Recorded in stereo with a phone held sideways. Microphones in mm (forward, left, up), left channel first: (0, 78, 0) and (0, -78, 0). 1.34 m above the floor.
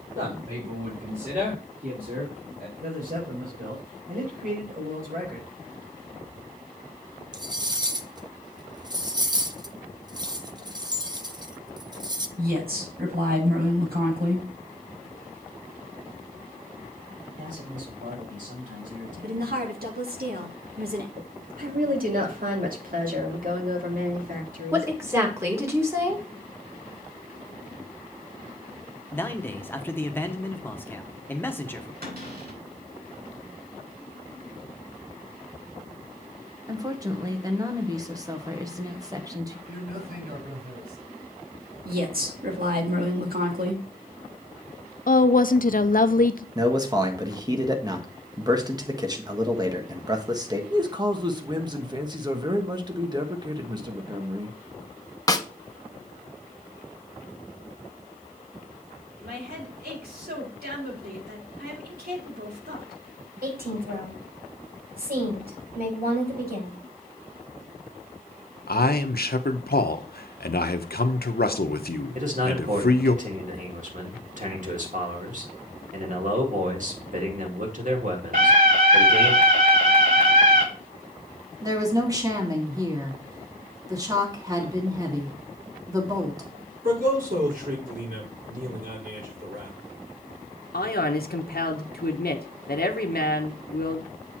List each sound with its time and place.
0.1 s a man speaking: 50° right (ahead or behind), 4 m; by 2.7 s 80° right, 3 m
2.8 s a man speaking: 65° right (ahead or behind), 4.5 m
7.3 s cutlery clinking: 25° right (ahead or behind), 0.6 m
12.4 s a woman speaking: 75° right (ahead or behind), 7 m
17.4 s a man speaking: 55° right (ahead or behind), 6 m
19.2 s a woman speaking: 80° right, 1.9 m
21.2 s a woman speaking: 65° right (ahead or behind), 2.5 m
24.7 s a woman speaking: 15° right (ahead or behind), 2 m
29.1 s a man speaking: 15° left (ahead or behind), 1.1 m
32.0 s a cupboard door: 80° right, 4.5 m
36.7 s a woman speaking: 25° right (ahead or behind), 1.2 m
39.7 s a man speaking: 90° right, 4 m
41.9 s a woman speaking: 70° right (ahead or behind), 2.0 m
45.1 s a woman speaking: 65° left (ahead or behind), 0.6 m
46.5 s a man speaking: 25° right (ahead or behind), 1.4 m
50.7 s a man speaking: 30° right (ahead or behind), 1.3 m
55.3 s a snare drum: 25° left (ahead or behind), 0.7 m
59.2 s a woman speaking: 85° right, 4 m
63.4 s a woman speaking: 80° right, 6.5 m
68.7 s a man speaking: 85° left, 0.9 m
72.2 s a man speaking: 55° right (ahead or behind), 2.5 m
78.3 s a scream: 60° right (ahead or behind), 1.4 m
81.6 s a woman speaking: 25° right (ahead or behind), 2.0 m
86.8 s a man speaking: 65° right (ahead or behind), 5 m
90.7 s a man speaking: 80° left, 1.0 m